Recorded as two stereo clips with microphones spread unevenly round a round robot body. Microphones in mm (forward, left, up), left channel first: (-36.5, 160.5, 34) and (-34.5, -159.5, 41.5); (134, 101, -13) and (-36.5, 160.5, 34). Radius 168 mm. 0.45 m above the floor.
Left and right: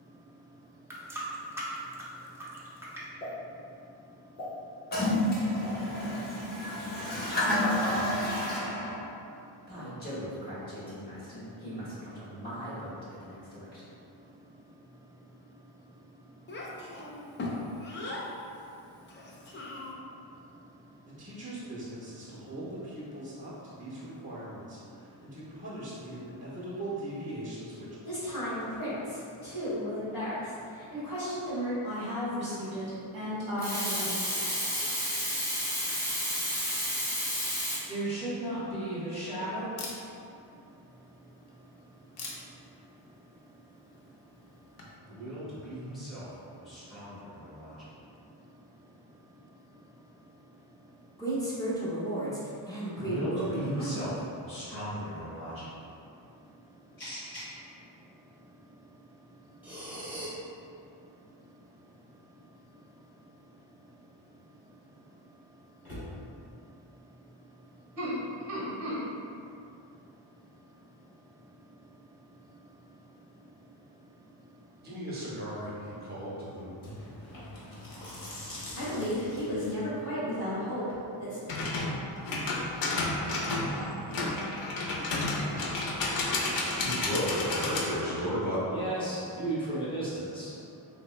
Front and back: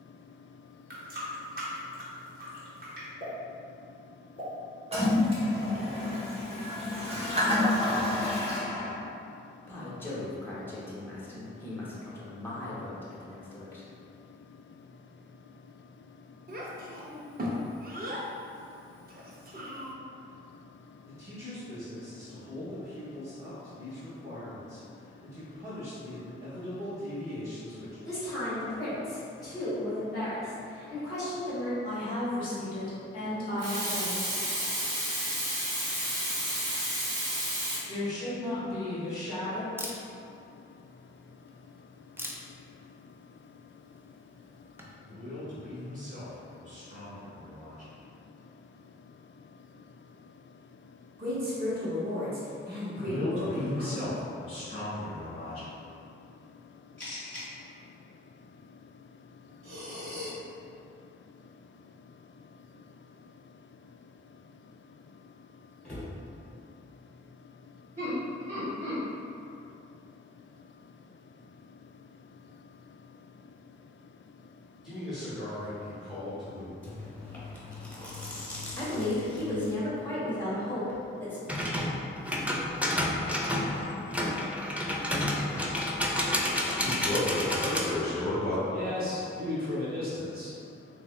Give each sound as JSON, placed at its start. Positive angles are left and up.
{"t": 0.9, "sound": "a running tap", "azimuth_deg": -170, "distance_m": 0.6}
{"t": 3.2, "sound": "a pop", "azimuth_deg": 30, "distance_m": 1.1}
{"t": 4.9, "sound": "a toilet flushing", "azimuth_deg": 105, "distance_m": 0.8}
{"t": 9.7, "sound": "a man speaking", "azimuth_deg": 40, "distance_m": 1.1}
{"t": 16.5, "sound": "a child speaking", "azimuth_deg": 125, "distance_m": 0.6}
{"t": 21.1, "sound": "a man speaking", "azimuth_deg": -105, "distance_m": 0.7}
{"t": 28.1, "sound": "a woman speaking", "azimuth_deg": 65, "distance_m": 1.8}
{"t": 31.8, "sound": "a woman speaking", "azimuth_deg": 5, "distance_m": 1.0}
{"t": 33.6, "sound": "a running tap", "azimuth_deg": 170, "distance_m": 1.0}
{"t": 37.9, "sound": "a woman speaking", "azimuth_deg": 25, "distance_m": 1.9}
{"t": 39.8, "sound": "a camera shutter", "azimuth_deg": 75, "distance_m": 0.6}
{"t": 45.1, "sound": "a man speaking", "azimuth_deg": 180, "distance_m": 1.2}
{"t": 51.2, "sound": "a woman speaking", "azimuth_deg": 160, "distance_m": 0.9}
{"t": 53.0, "sound": "a man speaking", "azimuth_deg": 20, "distance_m": 1.6}
{"t": 57.0, "sound": "a camera shutter", "azimuth_deg": 65, "distance_m": 1.9}
{"t": 59.6, "sound": "breathing", "azimuth_deg": -175, "distance_m": 0.7}
{"t": 65.8, "sound": "a cupboard door", "azimuth_deg": 55, "distance_m": 1.6}
{"t": 68.0, "sound": "laughter", "azimuth_deg": -95, "distance_m": 1.0}
{"t": 74.8, "sound": "a man speaking", "azimuth_deg": -80, "distance_m": 0.8}
{"t": 76.8, "sound": "chewing", "azimuth_deg": 60, "distance_m": 0.9}
{"t": 78.8, "sound": "a woman speaking", "azimuth_deg": 50, "distance_m": 1.5}
{"t": 81.5, "sound": "a rattle", "azimuth_deg": 70, "distance_m": 0.5}
{"t": 86.8, "sound": "a man speaking", "azimuth_deg": 15, "distance_m": 1.4}
{"t": 88.7, "sound": "a man speaking", "azimuth_deg": 155, "distance_m": 0.9}